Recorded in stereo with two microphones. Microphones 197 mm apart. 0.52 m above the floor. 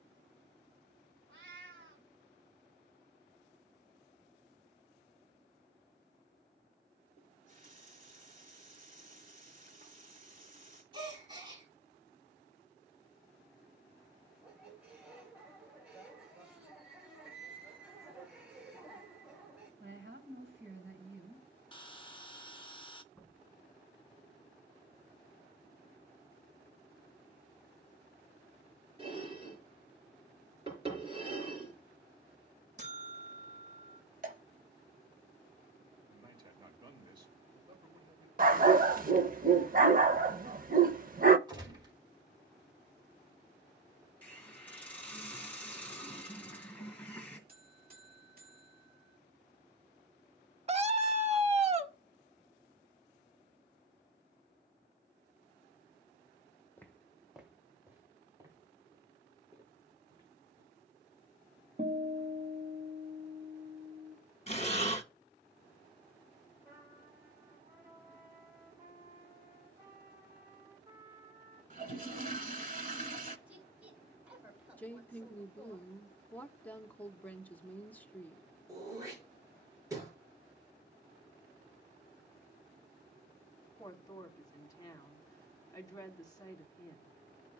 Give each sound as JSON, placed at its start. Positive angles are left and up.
{"t": 1.3, "sound": "a cat meowing", "side_deg": -90, "distance_m": 2.0}
{"t": 7.2, "sound": "a running tap", "side_deg": -45, "distance_m": 4.5}
{"t": 10.9, "sound": "a gasp", "side_deg": -25, "distance_m": 6.5}
{"t": 14.3, "sound": "a squeak", "side_deg": -5, "distance_m": 4.0}
{"t": 19.8, "sound": "a woman speaking", "side_deg": -80, "distance_m": 3.5}
{"t": 21.7, "sound": "a bell", "side_deg": 25, "distance_m": 0.6}
{"t": 23.1, "sound": "knocking", "side_deg": 0, "distance_m": 5.0}
{"t": 29.0, "sound": "dishes clattering", "side_deg": -30, "distance_m": 5.5}
{"t": 32.8, "sound": "a buzzer", "side_deg": -35, "distance_m": 4.0}
{"t": 34.2, "sound": "dripping", "side_deg": -45, "distance_m": 1.2}
{"t": 36.1, "sound": "a man speaking", "side_deg": -25, "distance_m": 2.0}
{"t": 38.4, "sound": "a dog barking", "side_deg": -45, "distance_m": 0.6}
{"t": 41.5, "sound": "a gunshot", "side_deg": -20, "distance_m": 4.0}
{"t": 44.2, "sound": "a hiss", "side_deg": 5, "distance_m": 2.5}
{"t": 47.5, "sound": "a buzzer", "side_deg": -50, "distance_m": 1.9}
{"t": 50.7, "sound": "a scream", "side_deg": -35, "distance_m": 1.0}
{"t": 56.8, "sound": "footsteps", "side_deg": 10, "distance_m": 1.2}
{"t": 61.8, "sound": "a guitar", "side_deg": -55, "distance_m": 2.0}
{"t": 64.5, "sound": "breathing", "side_deg": 35, "distance_m": 1.0}
{"t": 66.6, "sound": "a trumpet", "side_deg": -15, "distance_m": 5.5}
{"t": 71.7, "sound": "a toilet flushing", "side_deg": -45, "distance_m": 1.0}
{"t": 73.5, "sound": "a woman speaking", "side_deg": -10, "distance_m": 3.5}
{"t": 74.8, "sound": "a woman speaking", "side_deg": 10, "distance_m": 0.7}
{"t": 78.7, "sound": "throat clearing", "side_deg": -15, "distance_m": 6.5}
{"t": 83.8, "sound": "a woman speaking", "side_deg": 15, "distance_m": 1.5}